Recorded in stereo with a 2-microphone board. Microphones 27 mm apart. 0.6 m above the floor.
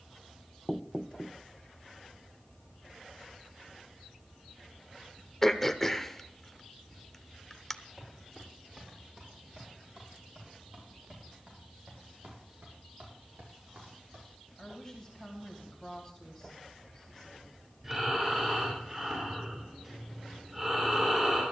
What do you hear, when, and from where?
0.7 s knocking: 10° right (ahead or behind), 0.5 m
5.4 s throat clearing: 10° left (ahead or behind), 0.6 m
8.0 s footsteps: 15° right (ahead or behind), 9 m; by 14.3 s 85° right, 7.5 m
14.6 s a woman speaking: 5° right (ahead or behind), 3 m
17.8 s breathing: 15° right (ahead or behind), 8 m